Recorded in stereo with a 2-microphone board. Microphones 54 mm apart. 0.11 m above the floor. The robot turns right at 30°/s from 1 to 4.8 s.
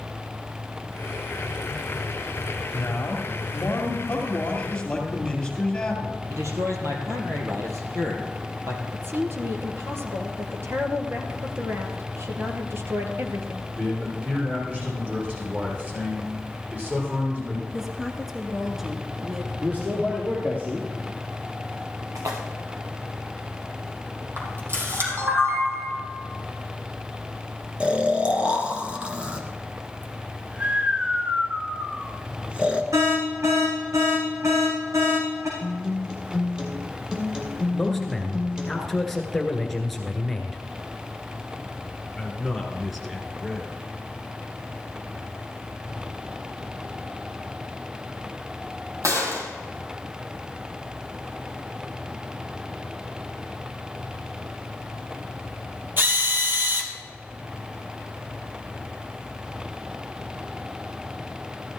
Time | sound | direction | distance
2.7 | a man speaking | 95° left | 2.5 m
6.3 | a man speaking | 65° right (ahead or behind) | 2.5 m
8.9 | a woman speaking | 50° right (ahead or behind) | 1.9 m
13.8 | a man speaking | 30° right (ahead or behind) | 6 m
17.7 | a woman speaking | 10° right (ahead or behind) | 1.1 m
19.6 | a man speaking | 30° right (ahead or behind) | 2.5 m
22.1 | a splash | 75° right (ahead or behind) | 2.5 m
24.4 | a camera shutter | 50° right (ahead or behind) | 4.5 m
27.8 | snoring | 20° right (ahead or behind) | 1.3 m
32.9 | an alarm | 75° right (ahead or behind) | 5.5 m
35.6 | a guitar | 15° right (ahead or behind) | 3 m
37.7 | a man speaking | 5° left (ahead or behind) | 1.8 m
42.2 | a man speaking | 5° right (ahead or behind) | 2.0 m
49.0 | a gunshot | 65° right (ahead or behind) | 3 m
56.0 | a drill | 40° right (ahead or behind) | 1.7 m